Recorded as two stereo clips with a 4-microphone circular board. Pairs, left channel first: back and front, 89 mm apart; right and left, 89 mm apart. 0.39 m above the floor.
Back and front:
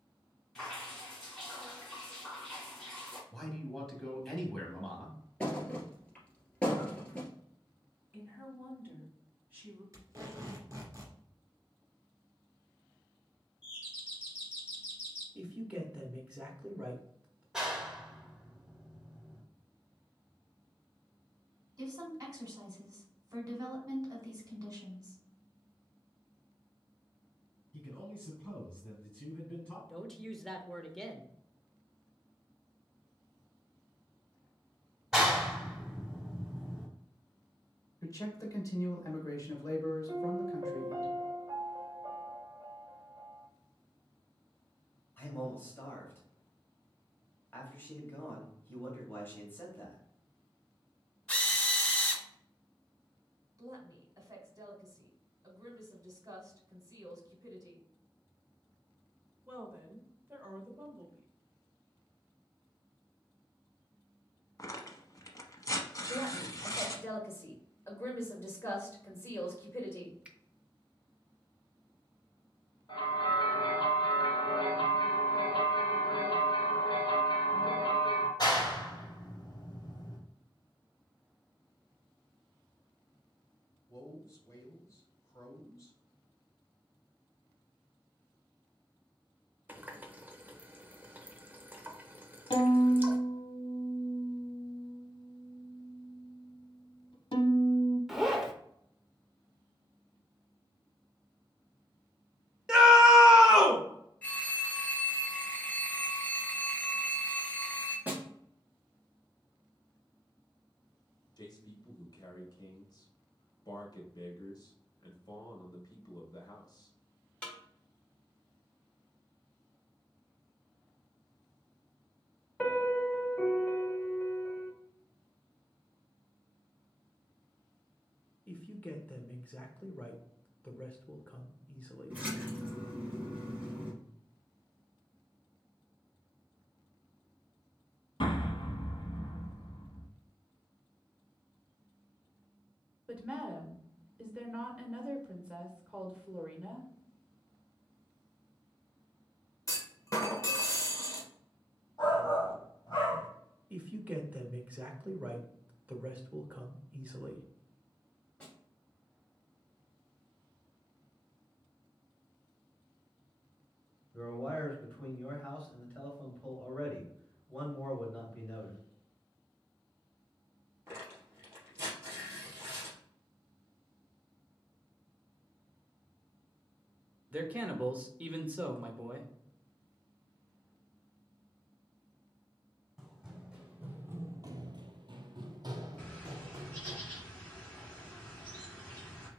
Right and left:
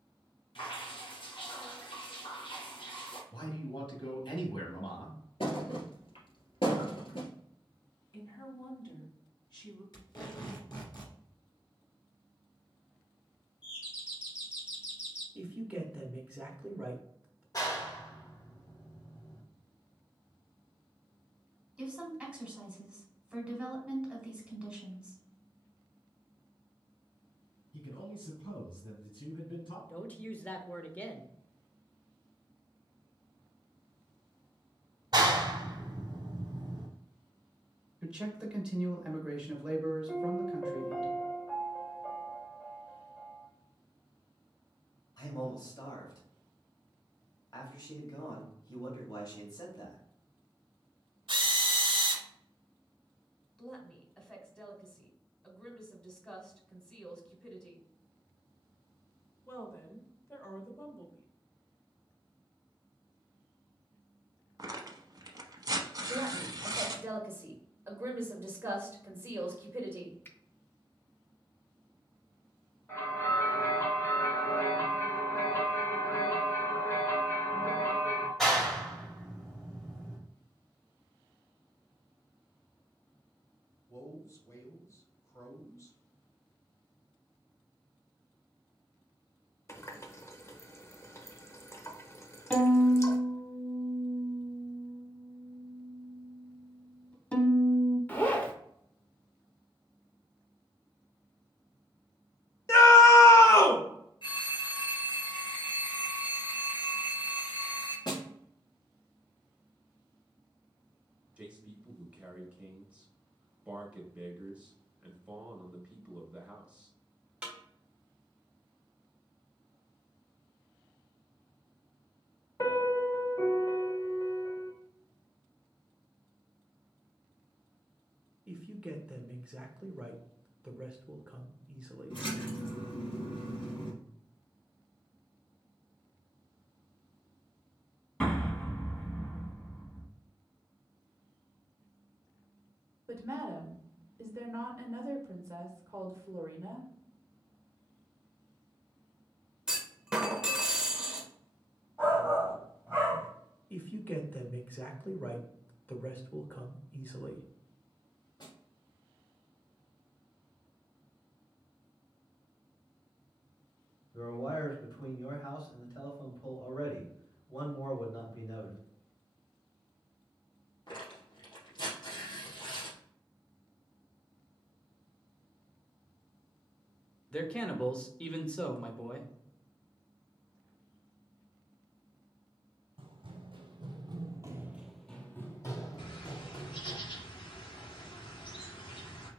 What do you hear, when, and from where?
0.6 s dripping: 95° right, 2.5 m
3.3 s a man speaking: 95° right, 2.0 m
5.4 s a thud: 105° right, 1.7 m
8.1 s a woman speaking: 65° right, 2.5 m
9.9 s tape being pulled: 50° right, 2 m
13.6 s a doorbell: 45° left, 1.7 m
15.3 s a man speaking: 40° left, 1.0 m
17.5 s a clap: 80° right, 1.4 m
21.8 s a woman speaking: 5° left, 1.5 m
27.7 s a man speaking: 105° right, 2.5 m
29.9 s a woman speaking: 100° right, 0.8 m
35.1 s a clap: 85° left, 1.4 m
38.0 s a man speaking: 165° left, 1.8 m
40.1 s a piano: 20° right, 1.3 m
45.2 s a man speaking: 115° right, 1.7 m
51.3 s a drill: 105° left, 1.3 m
53.6 s a woman speaking: 15° right, 1.7 m
59.5 s a woman speaking: 50° right, 1.2 m
64.6 s tearing paper: 130° left, 0.8 m
66.1 s a woman speaking: 140° left, 1.5 m
70.2 s a finger snap: 60° right, 0.7 m
72.9 s a bell: 150° right, 1.7 m
78.4 s a clap: 175° right, 1.8 m
83.9 s a man speaking: 135° right, 1.8 m
89.7 s a running tap: 55° right, 0.7 m
92.5 s a violin: 165° right, 0.8 m
98.1 s a zipper: 80° right, 0.8 m
102.7 s a scream: 75° right, 1.2 m
104.2 s a phone ringing: 105° right, 2.5 m
108.1 s a snare drum: 70° right, 1.9 m
111.4 s a man speaking: 160° left, 1.6 m
117.4 s a snare drum: 140° left, 1.3 m
122.6 s a piano: 110° right, 1.1 m
128.5 s a man speaking: 145° left, 0.8 m
132.1 s a splash: 70° right, 2.5 m
138.2 s an explosion: 170° right, 1.3 m
143.1 s a woman speaking: 65° left, 1.2 m
149.7 s a clunk: 165° left, 0.9 m
152.0 s a shout: 155° right, 2 m
153.7 s a man speaking: 50° right, 1.1 m
158.4 s a snare drum: 105° right, 2 m
164.1 s a man speaking: 105° right, 2.5 m
170.9 s tearing paper: 60° right, 2.5 m
177.3 s a man speaking: 35° right, 0.8 m
183.0 s running footsteps: 85° left, 1.5 m; by 187.0 s 55° right, 1.9 m
186.0 s a bird: 105° right, 2.0 m